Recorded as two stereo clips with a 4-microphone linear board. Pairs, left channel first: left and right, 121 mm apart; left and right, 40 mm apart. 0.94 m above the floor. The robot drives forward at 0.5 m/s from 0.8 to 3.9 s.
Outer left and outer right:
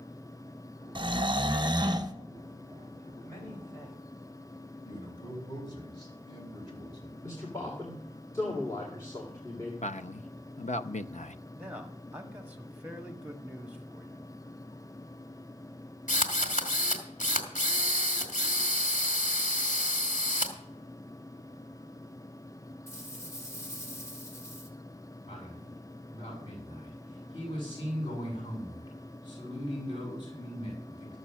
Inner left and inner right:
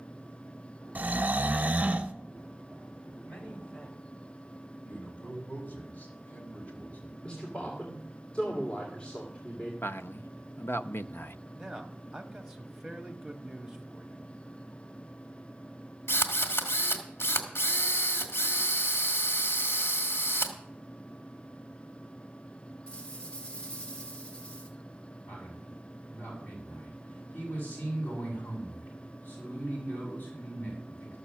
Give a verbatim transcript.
Many thanks. We are proposals and rituals. Mister Boffin, don't allow yourself to be made. Finally, about midnight. Now, I've got some fairly good news for you. About midnight, he was seen going home, saluting those whom he met with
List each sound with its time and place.
0.9 s snoring: 35° right (ahead or behind), 0.7 m; by 2.1 s 30° right (ahead or behind), 0.8 m
3.2 s a man speaking: 25° left (ahead or behind), 4.5 m; by 4.0 s 20° left (ahead or behind), 5 m
4.8 s a man speaking: 35° left (ahead or behind), 4.5 m
7.2 s a man speaking: 25° left (ahead or behind), 2 m
9.8 s a man speaking: 65° left (ahead or behind), 0.7 m
11.5 s a man speaking: 10° right (ahead or behind), 1.5 m
16.1 s a drill: 85° left, 1.7 m
22.9 s a rattle: 20° left (ahead or behind), 2.5 m
25.3 s a man speaking: 40° left (ahead or behind), 7 m